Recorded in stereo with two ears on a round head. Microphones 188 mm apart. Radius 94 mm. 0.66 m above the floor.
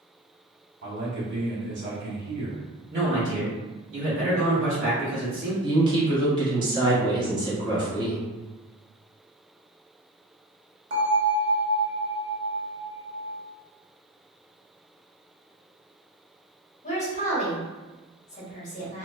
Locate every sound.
0.8 s a man speaking: 55° right (ahead or behind), 1.1 m
2.9 s a man speaking: 40° right (ahead or behind), 1.1 m
5.6 s a woman speaking: 20° right (ahead or behind), 0.7 m
10.9 s a bell: 50° right (ahead or behind), 0.9 m
16.8 s a woman speaking: 35° left (ahead or behind), 0.9 m